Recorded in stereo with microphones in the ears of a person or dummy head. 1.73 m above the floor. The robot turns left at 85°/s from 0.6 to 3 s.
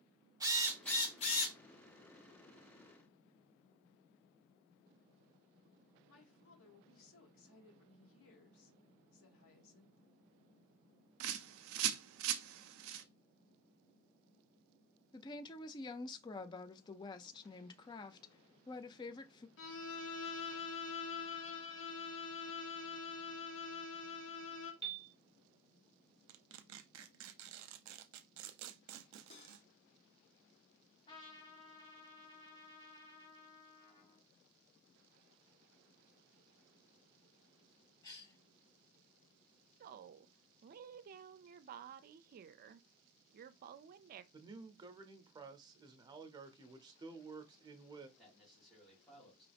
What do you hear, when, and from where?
0.4 s a drill: 165° right, 0.9 m; by 1.6 s 110° left, 0.9 m
6.1 s a woman speaking: 75° left (ahead or behind), 1.4 m
11.2 s a bird: 55° right (ahead or behind), 0.5 m
15.1 s a woman speaking: 25° left (ahead or behind), 0.5 m
19.6 s a violin: 70° left (ahead or behind), 1.0 m
24.8 s a piano: 30° right (ahead or behind), 1.2 m
26.3 s tearing paper: 70° right (ahead or behind), 0.6 m
29.3 s cutlery clinking: 60° left (ahead or behind), 2 m
31.1 s a trumpet: 25° left (ahead or behind), 3 m
38.0 s a cough: 20° left (ahead or behind), 4 m
39.8 s a woman speaking: 50° right (ahead or behind), 0.5 m
44.3 s a man speaking: 20° right (ahead or behind), 0.6 m
48.2 s a man speaking: centre (ahead or behind), 3.5 m